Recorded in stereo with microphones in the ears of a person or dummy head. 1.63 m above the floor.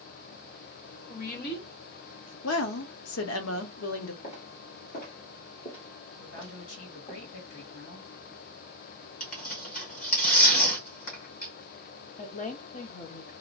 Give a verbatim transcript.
Really? Well, said Emma, willing to... We're about to achieve a great victory, Colonel. At length they heard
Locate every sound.
1.1 s a woman speaking: 45° left (ahead or behind), 1.3 m; by 2.3 s 80° left, 1.8 m
2.4 s a woman speaking: 70° left (ahead or behind), 0.8 m
4.2 s footsteps: 30° left (ahead or behind), 1.9 m; by 7.2 s 40° left (ahead or behind), 2.5 m
6.2 s a woman speaking: 80° left, 2 m
9.2 s tearing paper: 45° left (ahead or behind), 1.1 m
12.2 s a woman speaking: 45° left (ahead or behind), 0.9 m